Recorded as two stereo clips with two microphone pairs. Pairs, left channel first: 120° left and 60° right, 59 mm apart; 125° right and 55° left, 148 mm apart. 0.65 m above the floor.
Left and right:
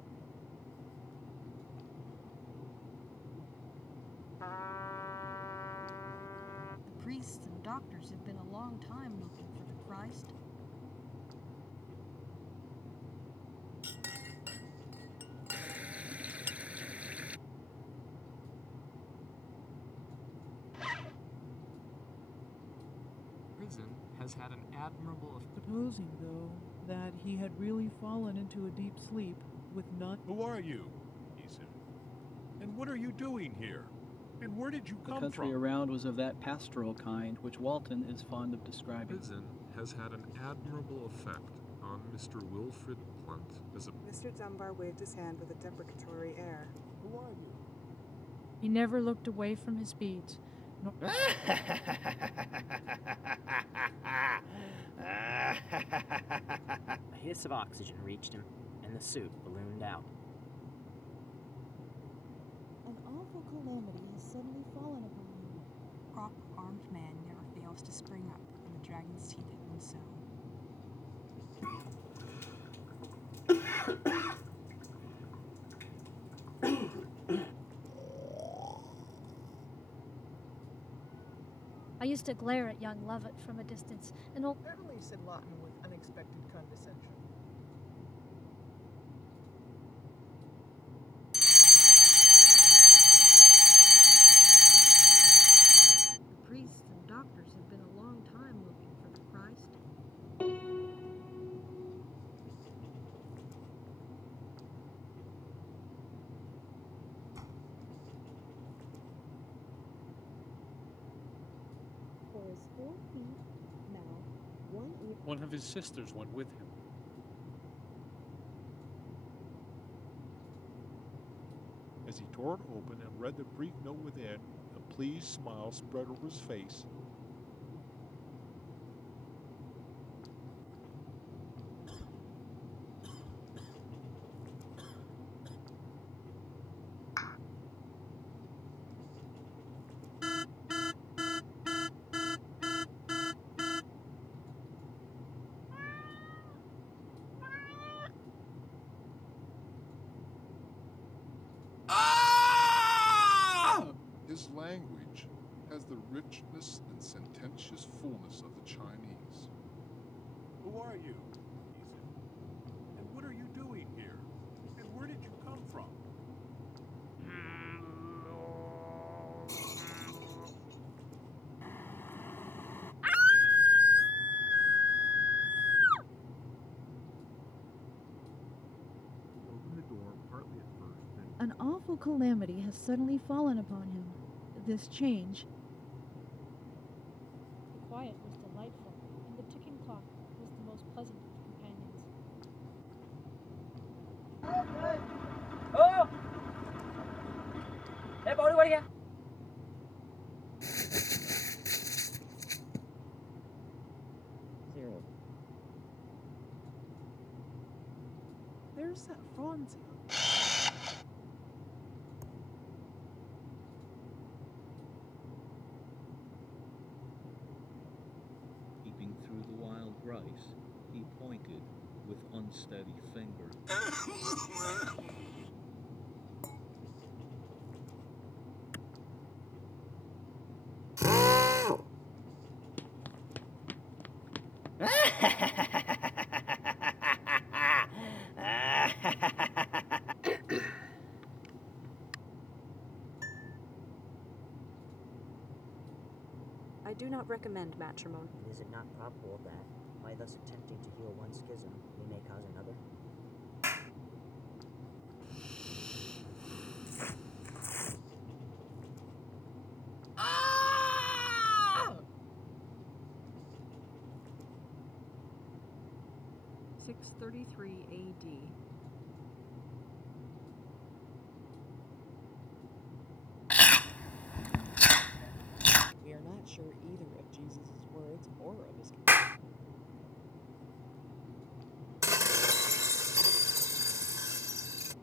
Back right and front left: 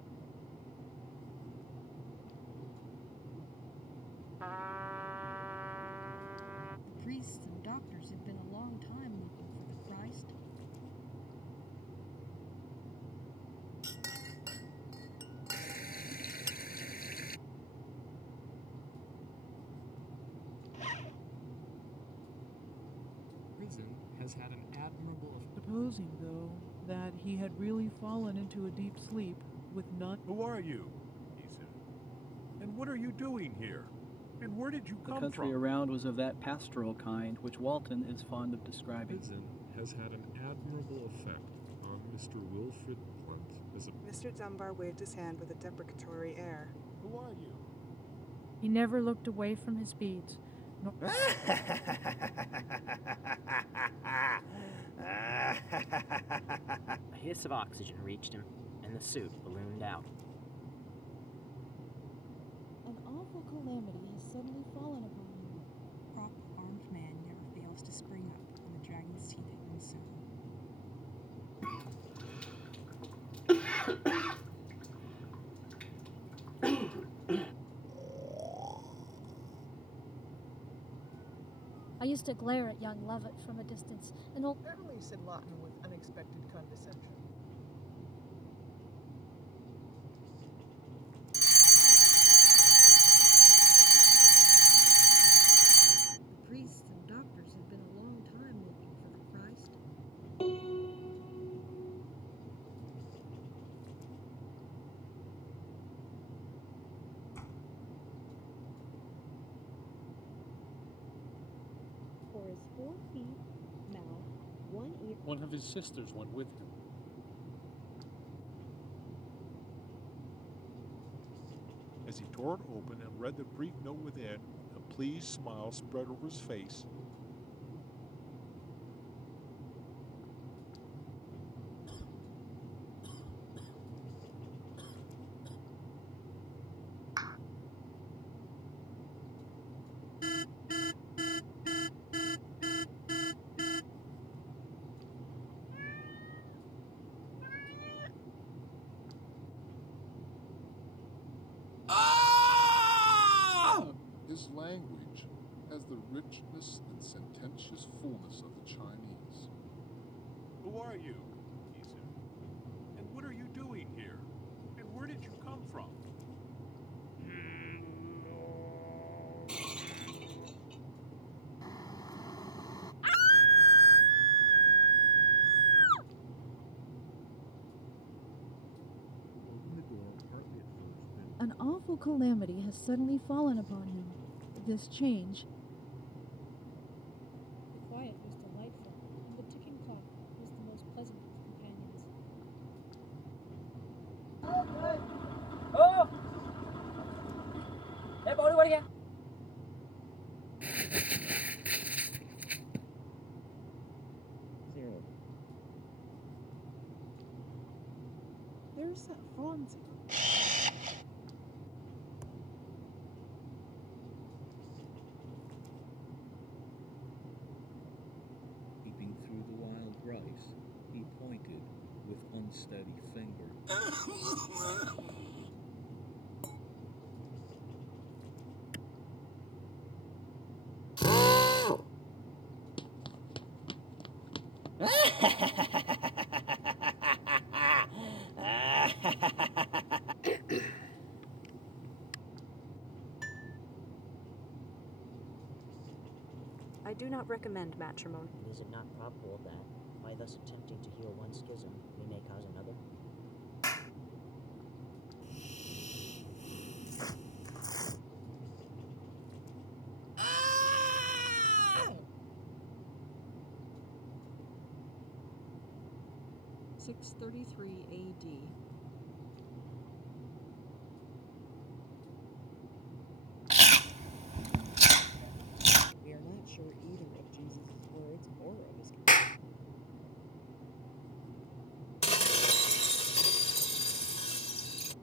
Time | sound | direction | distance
4.4 | a trumpet | 130° left | ?
6.9 | a woman speaking | 145° right | ?
13.8 | a clink | 15° right | ?
15.5 | a running tap | 125° right | ?
20.7 | a zipper | 135° right | ?
23.6 | a man speaking | 40° left | ?
25.6 | a woman speaking | 120° left | ?
30.3 | a man speaking | 15° left | ?
35.1 | a man speaking | 165° left | ?
39.1 | a man speaking | 35° left | ?
44.0 | a woman speaking | 145° left | ?
47.0 | a man speaking | 30° right | ?
48.6 | a woman speaking | straight ahead | ?
51.0 | laughter | 80° right | ?
57.1 | a man speaking | 160° left | ?
62.9 | a woman speaking | 65° right | ?
66.1 | a woman speaking | 140° right | ?
71.6 | a cough | 155° left | ?
77.9 | snoring | 120° left | ?
82.0 | a woman speaking | 170° right | ?
84.6 | a woman speaking | 120° left | ?
91.3 | a fire alarm | 15° left | ?
96.3 | a woman speaking | 50° left | ?
100.4 | a piano | 175° right | ?
107.3 | a door slam | 55° right | ?
112.3 | a woman speaking | 40° right | ?
115.2 | a man speaking | 140° right | ?
122.1 | a man speaking | 45° right | ?
131.9 | a cough | 115° right | ?
137.2 | a clap | 120° left | ?
140.2 | an alarm | 140° right | ?
145.7 | a cat meowing | 130° right | ?
151.9 | a scream | 35° left | ?
154.3 | a man speaking | 130° right | ?
160.6 | a man speaking | 35° right | ?
167.2 | singing | 140° right | ?
169.5 | breaking glass | 140° left | ?
171.6 | boiling | 170° left | ?
173.0 | a scream | 105° right | ?
179.4 | a man speaking | 120° right | ?
181.4 | a woman speaking | 110° right | ?
187.7 | a woman speaking | 130° right | ?
194.4 | a shout | 170° right | ?
200.6 | crumpling | 135° left | ?
204.7 | a man speaking | 130° right | ?
208.8 | a woman speaking | 25° left | ?
210.1 | a camera shutter | 30° left | ?
212.2 | a thud | 30° right | ?
218.8 | a man speaking | 130° right | ?
223.7 | a cough | 45° left | ?
226.4 | a clink | 105° left | ?
228.7 | a clap | 75° left | ?
231.0 | a drill | 70° right | ?
232.8 | running footsteps | straight behind | ?
234.8 | laughter | 75° left | ?
240.2 | throat clearing | 125° right | ?
243.2 | a piano | 30° right | ?
246.8 | a woman speaking | 55° right | ?
248.4 | a man speaking | 80° right | ?
253.6 | a clap | 65° right | ?
255.2 | breathing | 165° right | ?
256.9 | tearing paper | 170° left | ?
260.2 | a scream | 55° left | ?
266.8 | a woman speaking | 175° right | ?
273.5 | chewing | 70° left | ?
276.0 | a woman speaking | 140° right | ?
279.1 | a clap | 105° right | ?
282.0 | dishes clattering | 80° right | ?